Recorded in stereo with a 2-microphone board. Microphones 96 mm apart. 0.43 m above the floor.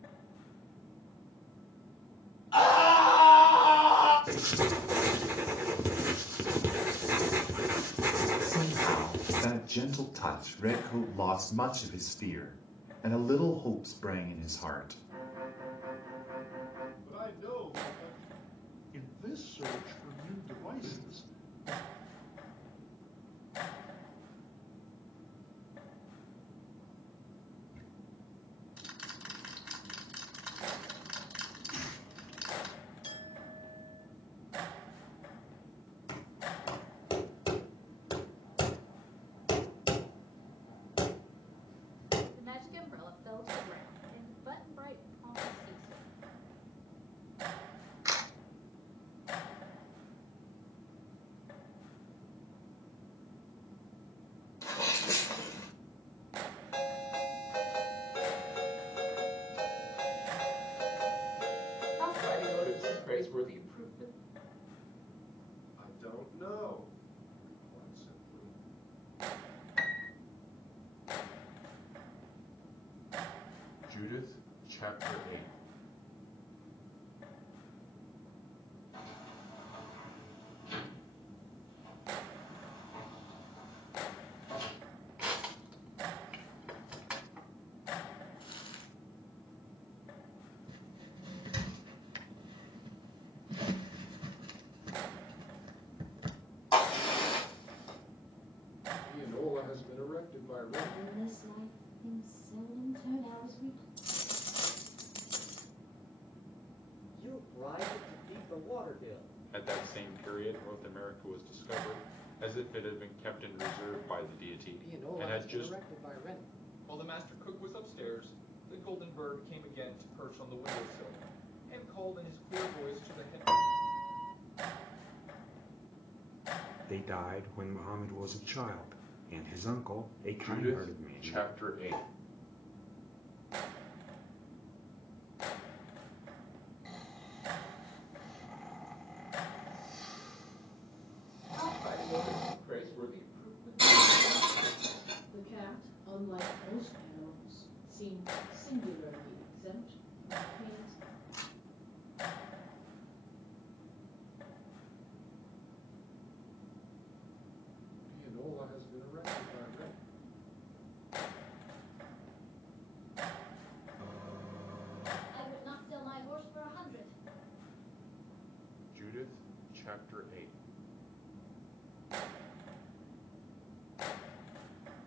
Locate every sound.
2.5 s a scream: 50° left (ahead or behind), 4 m; by 4.2 s 40° left (ahead or behind), 3 m
4.3 s writing: 25° right (ahead or behind), 1.0 m
8.4 s a man speaking: 30° left (ahead or behind), 1.1 m
15.1 s a violin: 35° right (ahead or behind), 2.5 m
17.0 s a man speaking: 55° left (ahead or behind), 4.5 m
18.9 s a man speaking: 10° left (ahead or behind), 3 m
20.8 s an explosion: 55° left (ahead or behind), 4 m
27.7 s ticking: 15° right (ahead or behind), 2.5 m
31.7 s a whoosh: 10° left (ahead or behind), 3 m
33.0 s a clink: 50° left (ahead or behind), 2 m
36.1 s knocking: 60° left (ahead or behind), 2 m
42.4 s a woman speaking: 45° right (ahead or behind), 1.3 m
48.0 s a camera shutter: 35° right (ahead or behind), 0.9 m
54.6 s a sneeze: 35° left (ahead or behind), 1.6 m
56.7 s a ringtone: 25° left (ahead or behind), 3.5 m
62.0 s a woman speaking: centre (ahead or behind), 3 m
65.8 s a man speaking: 25° left (ahead or behind), 4.5 m
69.8 s a piano: 10° left (ahead or behind), 0.6 m
73.9 s a man speaking: 45° left (ahead or behind), 1.8 m
78.9 s a sliding door: 40° left (ahead or behind), 5.5 m
85.2 s crushing: 10° right (ahead or behind), 2.5 m
88.4 s crumpling: 60° left (ahead or behind), 2.5 m
90.7 s a squeak: 60° right (ahead or behind), 1.3 m
96.7 s a crack: 60° left (ahead or behind), 5 m
99.0 s a man speaking: 25° left (ahead or behind), 4.5 m
100.8 s a woman speaking: 55° left (ahead or behind), 3 m
104.0 s a dropped coin: 70° left (ahead or behind), 0.9 m
107.2 s a man speaking: 40° left (ahead or behind), 6 m
109.5 s a man speaking: 15° left (ahead or behind), 1.4 m
114.7 s a man speaking: 5° left (ahead or behind), 1.1 m
116.9 s a man speaking: 30° left (ahead or behind), 2.5 m
123.5 s a piano: 10° left (ahead or behind), 0.5 m
126.9 s a man speaking: 25° right (ahead or behind), 0.7 m
130.4 s a man speaking: 15° left (ahead or behind), 3 m
131.9 s a pop: 40° left (ahead or behind), 3 m
136.8 s snoring: 5° left (ahead or behind), 0.6 m
141.6 s a woman speaking: 55° left (ahead or behind), 4 m
143.8 s breaking glass: 75° right (ahead or behind), 1.3 m
145.3 s a woman speaking: 30° left (ahead or behind), 5 m
151.3 s crumpling: 35° left (ahead or behind), 1.7 m
158.0 s a man speaking: 20° left (ahead or behind), 5.5 m
164.0 s a microwave: 25° right (ahead or behind), 1.4 m
165.3 s a woman speaking: 50° left (ahead or behind), 4 m
168.9 s a man speaking: 25° right (ahead or behind), 0.9 m